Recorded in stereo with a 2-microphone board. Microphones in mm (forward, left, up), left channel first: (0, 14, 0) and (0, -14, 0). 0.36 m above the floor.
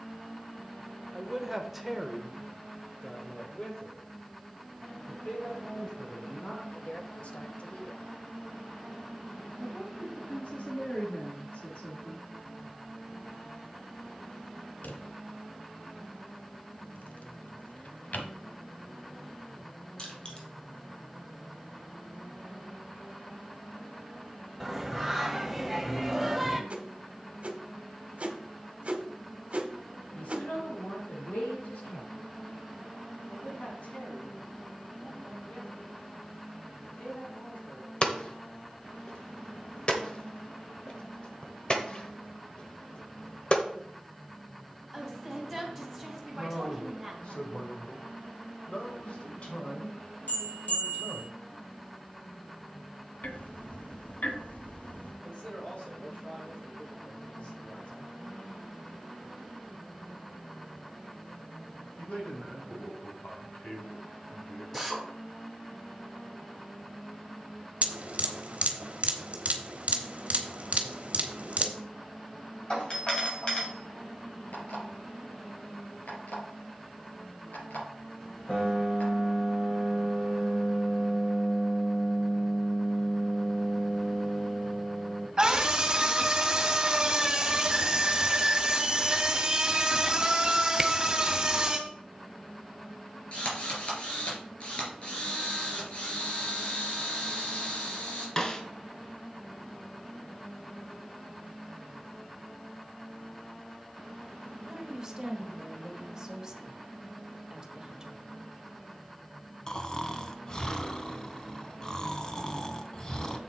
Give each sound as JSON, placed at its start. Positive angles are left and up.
{"t": 1.1, "sound": "a man speaking", "side_deg": -20, "distance_m": 1.2}
{"t": 6.7, "sound": "a woman speaking", "side_deg": 45, "distance_m": 1.2}
{"t": 9.6, "sound": "a woman speaking", "side_deg": 55, "distance_m": 5.5}
{"t": 14.8, "sound": "a drawer", "side_deg": 70, "distance_m": 1.1}
{"t": 20.0, "sound": "crushing", "side_deg": 35, "distance_m": 2.5}
{"t": 24.6, "sound": "singing", "side_deg": 0, "distance_m": 1.4}
{"t": 26.7, "sound": "a whoosh", "side_deg": -50, "distance_m": 1.3}
{"t": 30.1, "sound": "a woman speaking", "side_deg": 70, "distance_m": 4.5}
{"t": 33.3, "sound": "a man speaking", "side_deg": 55, "distance_m": 3.0}
{"t": 38.0, "sound": "hammering", "side_deg": 35, "distance_m": 1.2}
{"t": 44.9, "sound": "a woman speaking", "side_deg": 5, "distance_m": 2.5}
{"t": 46.4, "sound": "a man speaking", "side_deg": 40, "distance_m": 1.9}
{"t": 50.3, "sound": "a bell", "side_deg": 75, "distance_m": 3.5}
{"t": 53.2, "sound": "ticking", "side_deg": 65, "distance_m": 1.2}
{"t": 55.2, "sound": "a man speaking", "side_deg": 50, "distance_m": 3.5}
{"t": 62.0, "sound": "a man speaking", "side_deg": 50, "distance_m": 3.0}
{"t": 64.7, "sound": "a drill", "side_deg": 10, "distance_m": 3.0}
{"t": 67.8, "sound": "dripping", "side_deg": -50, "distance_m": 1.1}
{"t": 72.7, "sound": "a doorbell", "side_deg": 35, "distance_m": 2.5}
{"t": 74.5, "sound": "an alarm clock", "side_deg": 65, "distance_m": 5.0}
{"t": 78.5, "sound": "a piano", "side_deg": 55, "distance_m": 4.5}
{"t": 85.4, "sound": "a scream", "side_deg": -30, "distance_m": 2.5}
{"t": 90.8, "sound": "a camera shutter", "side_deg": -10, "distance_m": 0.9}
{"t": 93.3, "sound": "a drill", "side_deg": 50, "distance_m": 3.0}
{"t": 98.4, "sound": "a snare drum", "side_deg": 30, "distance_m": 1.1}
{"t": 104.7, "sound": "a woman speaking", "side_deg": -25, "distance_m": 1.3}
{"t": 109.7, "sound": "snoring", "side_deg": 25, "distance_m": 0.8}